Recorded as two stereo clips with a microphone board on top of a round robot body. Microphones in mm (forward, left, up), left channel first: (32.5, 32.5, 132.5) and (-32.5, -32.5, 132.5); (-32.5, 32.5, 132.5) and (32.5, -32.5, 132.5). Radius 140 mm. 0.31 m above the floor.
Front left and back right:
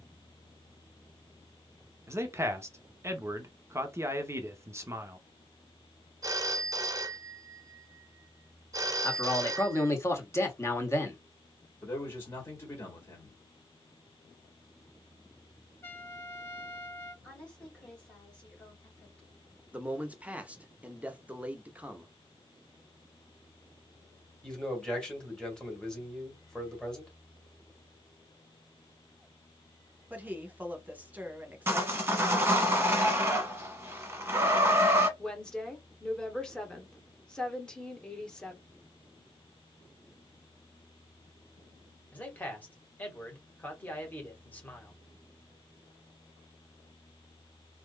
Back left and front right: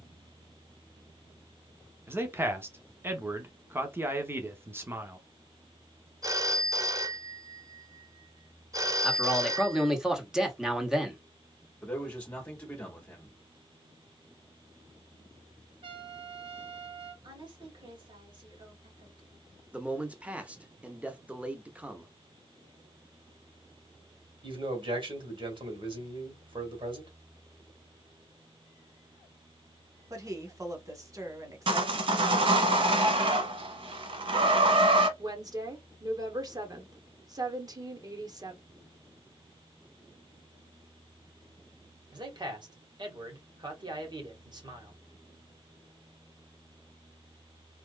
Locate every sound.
2.1 s a man speaking: 95° right, 1.1 m
6.2 s a phone ringing: 90° right, 0.8 m
9.0 s a man speaking: 35° left, 1.5 m
11.8 s a man speaking: 75° left, 1.6 m
15.8 s a trumpet: 20° right, 1.2 m
17.2 s a woman speaking: 30° right, 2.5 m
19.7 s a man speaking: 90° right, 0.9 m
24.4 s a man speaking: 35° right, 2.5 m
30.1 s a woman speaking: 75° right, 1.4 m
31.7 s sawing: 70° right, 1.1 m
35.2 s a woman speaking: 35° right, 1.4 m
42.1 s a man speaking: 25° right, 1.8 m